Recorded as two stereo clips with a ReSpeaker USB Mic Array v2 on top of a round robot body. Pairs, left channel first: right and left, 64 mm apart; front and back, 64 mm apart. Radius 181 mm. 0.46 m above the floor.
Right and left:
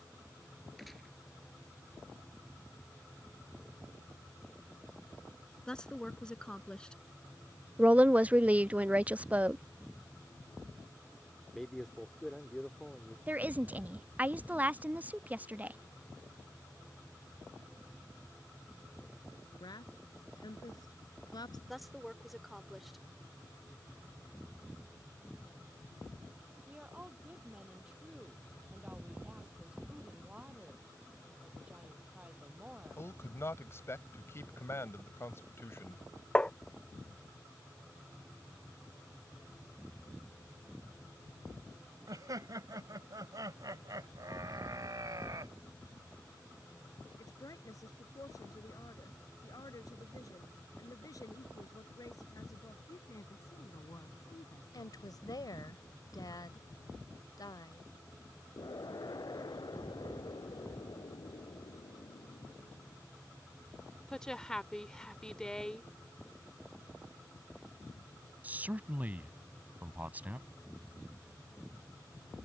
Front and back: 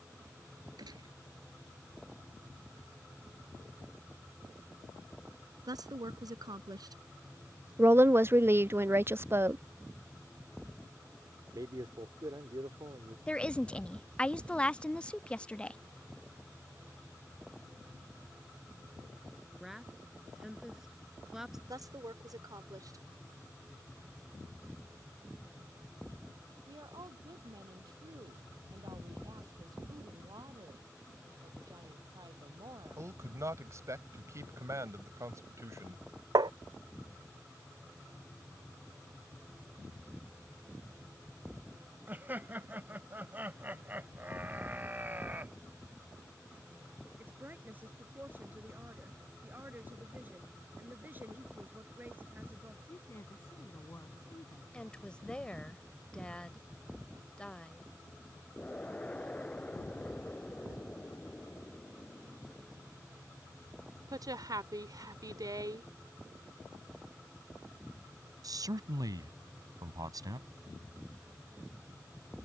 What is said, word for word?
Thus the work was accomplished. Roland was relieved when Rachel spoke. Baby is both good and beautiful. And there isn't any. I used the last in the soup yesterday. Wrath, emphasis, lapse. Thus the work was accomplished. We are all good men and true, and all we want is food and water. As the giant cries no more. Hull could not expect to keep command of the Constitution. Its brightness is proportional to the ardor, the ardor to the vision, and the vision equals what grace it has above. You've never seen the world, either. And 'twas there Dad died. Such a happy, happy day. Certainly, from Potsdam.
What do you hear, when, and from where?
0.8 s a gunshot: straight behind
5.7 s a woman speaking: 170° right
7.8 s a woman speaking: 150° left
11.6 s a man speaking: 175° right
13.3 s a woman speaking: 55° left
19.6 s a woman speaking: 95° right
21.7 s a woman speaking: straight behind
26.7 s a woman speaking: 165° left
33.0 s a man speaking: 140° right
36.4 s tapping: 165° right
42.1 s laughter: 120° left
47.2 s a woman speaking: 120° right
52.9 s a woman speaking: 50° right
54.7 s a woman speaking: 75° right
58.6 s an explosion: 70° right
64.1 s a woman speaking: 170° right
68.4 s a man speaking: 155° left